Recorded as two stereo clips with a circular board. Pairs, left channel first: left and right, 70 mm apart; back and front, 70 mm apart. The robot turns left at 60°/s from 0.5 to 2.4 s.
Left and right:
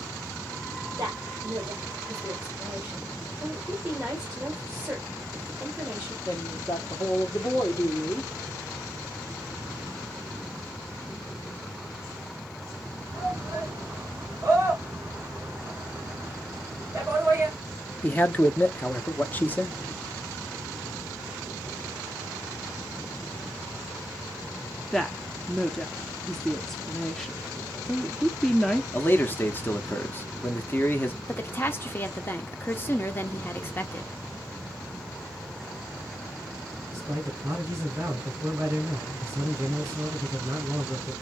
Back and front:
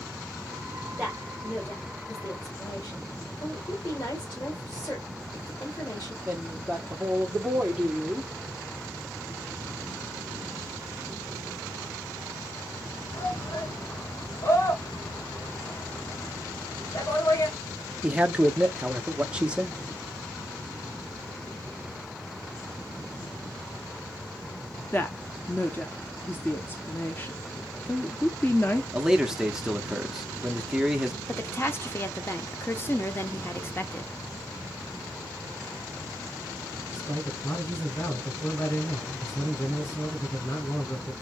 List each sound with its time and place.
1.0 s a woman speaking: 75° right, 2.5 m; by 6.2 s 160° right, 2.5 m
6.2 s a woman speaking: 80° left, 1.4 m
13.1 s a shout: 140° right, 3 m
18.0 s a man speaking: 60° left, 0.6 m
24.9 s a woman speaking: 165° left, 0.7 m
28.9 s a man speaking: 75° left, 0.8 m
31.3 s a woman speaking: 135° left, 0.8 m
36.9 s a man speaking: 140° right, 2.5 m